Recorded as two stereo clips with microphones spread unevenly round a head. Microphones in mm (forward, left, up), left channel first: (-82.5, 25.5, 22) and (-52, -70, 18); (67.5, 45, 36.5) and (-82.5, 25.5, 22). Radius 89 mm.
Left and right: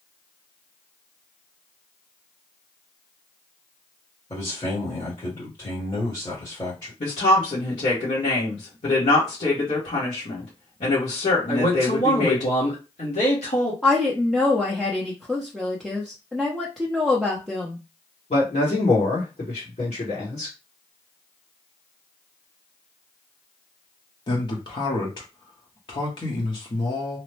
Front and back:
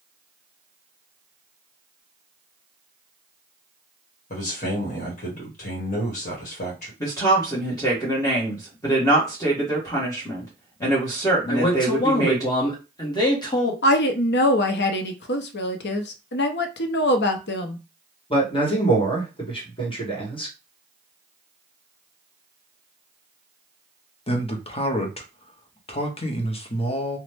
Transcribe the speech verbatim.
Of his family I could obtain no satisfaction. Miss Thompson had taken their names, but had not stated their punishment, and it was certain I that they would be made... wigwam, and they told... I didn't know I had any close relatives, and I want to know about them. But nothing more, the bishop ventured to ask. Then the parrot, talking in a small,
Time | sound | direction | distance
4.3 | a man speaking | 45° left | 1.3 m
7.0 | a woman speaking | 75° left | 1.2 m
11.5 | a man speaking | 70° left | 1.1 m
13.8 | a woman speaking | 15° left | 0.6 m
18.3 | a man speaking | 65° left | 1.5 m
24.3 | a man speaking | 60° left | 0.9 m